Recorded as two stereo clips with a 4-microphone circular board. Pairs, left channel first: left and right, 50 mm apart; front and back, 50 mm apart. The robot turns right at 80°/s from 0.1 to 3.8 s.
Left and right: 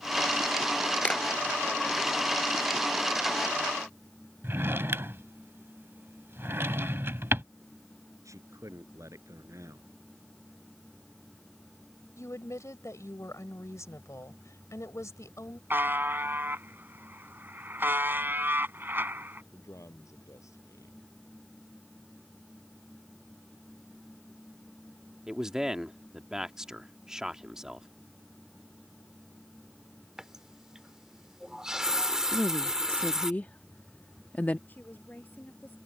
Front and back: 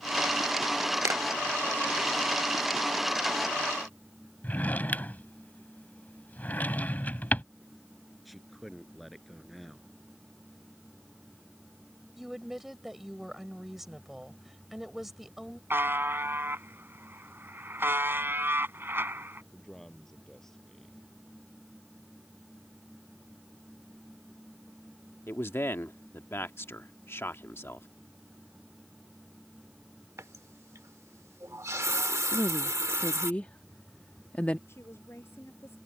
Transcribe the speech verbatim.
She couldn't let it go now. You admitted that you were unreasonable, and it was the only... The drums of destiny. It was then that Baxter shot himself. Lily, said he, and then she was racing up the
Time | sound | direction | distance
1.1 | a clap | 155° left | ?
4.4 | a drawer | 55° right | ?
8.2 | a man speaking | 90° right | ?
12.2 | a woman speaking | 95° left | ?
15.7 | a buzzer | 135° right | ?
19.5 | a man speaking | 80° left | ?
25.3 | a man speaking | 10° right | ?
30.2 | a running tap | 165° right | ?
32.3 | a woman speaking | 50° left | ?
34.7 | a woman speaking | 40° left | ?